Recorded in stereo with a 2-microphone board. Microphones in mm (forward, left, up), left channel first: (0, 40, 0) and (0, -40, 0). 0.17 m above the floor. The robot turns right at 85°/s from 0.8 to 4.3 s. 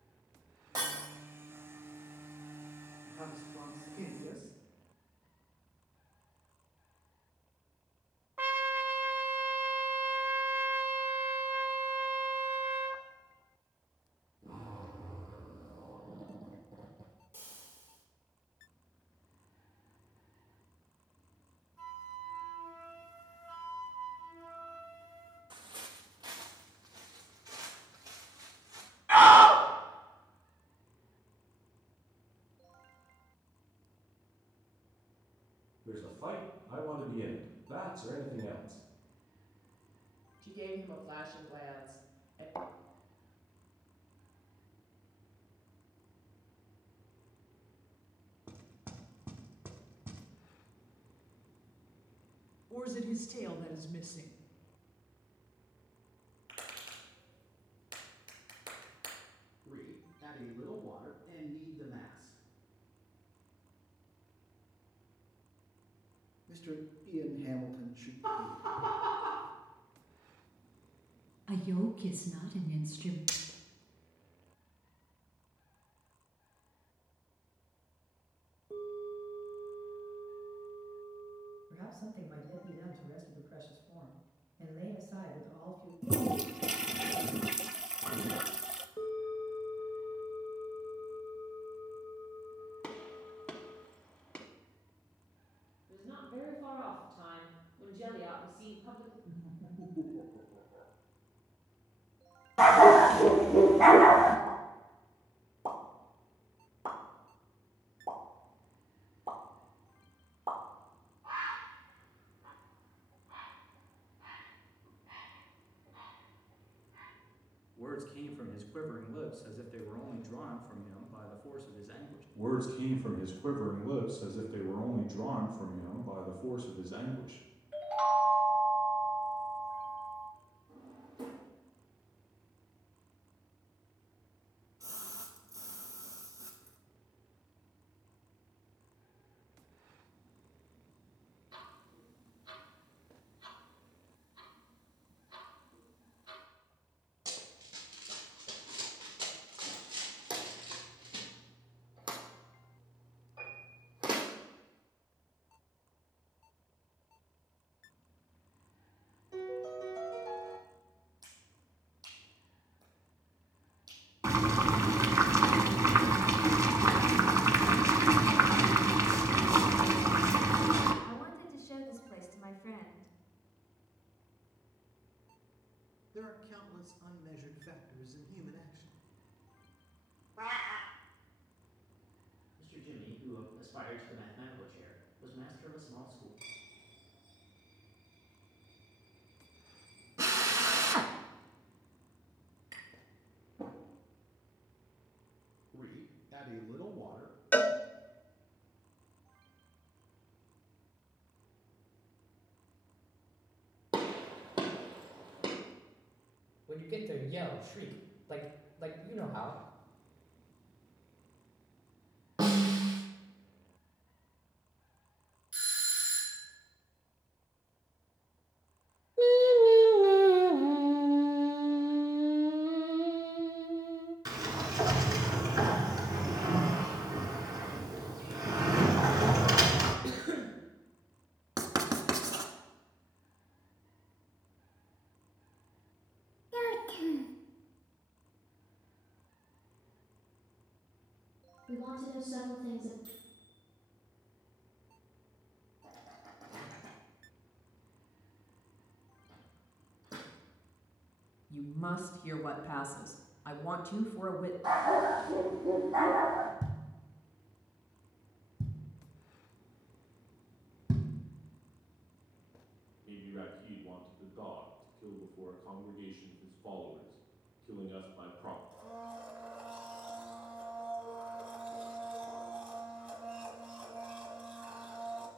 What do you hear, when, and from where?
0.8 s breaking glass: 45° right (ahead or behind), 5 m; by 1.1 s 20° right (ahead or behind), 5 m
3.0 s a man speaking: 165° left, 5 m; by 4.6 s 90° right, 5 m
8.4 s a trumpet: 25° right (ahead or behind), 0.6 m
14.4 s a zipper: 55° right (ahead or behind), 4 m
17.3 s frying: 25° right (ahead or behind), 2.5 m
21.8 s a flute: 5° left (ahead or behind), 2.5 m
25.5 s footsteps: 80° right, 0.7 m; by 28.9 s 50° right (ahead or behind), 3 m
29.1 s a scream: 25° right (ahead or behind), 1.3 m
35.9 s a man speaking: 60° right (ahead or behind), 5 m
40.4 s a woman speaking: 60° right (ahead or behind), 3.5 m
42.5 s a thud: 50° left (ahead or behind), 1.5 m
48.5 s knocking: 25° right (ahead or behind), 0.8 m
52.7 s a woman speaking: 20° left (ahead or behind), 1.4 m
56.5 s tapping: 65° right (ahead or behind), 3 m
59.6 s a man speaking: 60° right (ahead or behind), 4 m
66.5 s a man speaking: 50° right (ahead or behind), 2.5 m
68.2 s laughter: 55° right (ahead or behind), 2 m
71.5 s a woman speaking: 20° right (ahead or behind), 2 m
73.3 s breaking glass: 55° right (ahead or behind), 1.9 m
78.7 s a bell: 30° right (ahead or behind), 1.7 m
81.7 s a man speaking: 50° right (ahead or behind), 3 m
86.0 s a toilet flushing: 5° right (ahead or behind), 0.6 m
89.0 s a bell: 55° left (ahead or behind), 1.1 m
92.8 s a gunshot: 10° left (ahead or behind), 1.1 m
95.9 s a woman speaking: 60° right (ahead or behind), 3 m
99.2 s laughter: 55° right (ahead or behind), 5.5 m
102.6 s a dog barking: centre (ahead or behind), 1.6 m
104.5 s a pop: 80° right, 3 m
111.2 s a bird: 80° right, 5 m
117.8 s a man speaking: 5° left (ahead or behind), 2 m
122.3 s a man speaking: 70° right (ahead or behind), 3.5 m
127.7 s a chime: 15° right (ahead or behind), 1.2 m
130.7 s a drawer: 70° right (ahead or behind), 3.5 m
134.8 s a splash: 45° right (ahead or behind), 1.1 m
141.5 s ticking: 65° right (ahead or behind), 1.2 m
147.2 s running footsteps: 55° right (ahead or behind), 2.5 m; by 151.3 s 85° right, 4 m
150.3 s a drawer: 75° right (ahead or behind), 2 m
153.4 s a piano: 70° right (ahead or behind), 5.5 m
159.3 s a piano: 50° right (ahead or behind), 1.9 m
161.2 s a finger snap: 55° right (ahead or behind), 5.5 m
164.2 s boiling: 40° right (ahead or behind), 0.8 m
171.0 s a woman speaking: 35° left (ahead or behind), 1.5 m
176.1 s a man speaking: 50° right (ahead or behind), 1.7 m
180.4 s a cat meowing: 45° right (ahead or behind), 2.5 m
182.6 s a man speaking: 75° right (ahead or behind), 5 m
186.4 s a dropped coin: 80° right, 5 m
190.2 s a drill: 40° right (ahead or behind), 0.8 m
192.7 s tapping: 50° right (ahead or behind), 3 m
195.7 s a man speaking: 50° right (ahead or behind), 3.5 m
197.5 s a cowbell: 20° left (ahead or behind), 0.5 m
203.9 s a gunshot: 70° right (ahead or behind), 2.5 m
206.7 s a man speaking: 45° right (ahead or behind), 3 m
212.4 s a snare drum: 60° right (ahead or behind), 3.5 m
215.5 s a doorbell: 20° right (ahead or behind), 1.9 m
219.2 s singing: 45° right (ahead or behind), 0.7 m
224.2 s a sliding door: 55° right (ahead or behind), 1.6 m
230.0 s a cough: 60° right (ahead or behind), 2 m
231.6 s writing: 50° right (ahead or behind), 1.1 m
236.5 s a child speaking: 20° left (ahead or behind), 1.3 m
241.7 s a woman speaking: 50° right (ahead or behind), 3.5 m
243.1 s a microwave: 70° right (ahead or behind), 4.5 m
245.8 s a microwave: 55° right (ahead or behind), 5.5 m
251.5 s a woman speaking: 30° left (ahead or behind), 1.4 m
254.6 s a dog barking: 75° right (ahead or behind), 2 m
256.6 s a thud: 60° right (ahead or behind), 2 m
263.1 s a man speaking: 80° right, 5 m
268.7 s a blender: 15° right (ahead or behind), 1.7 m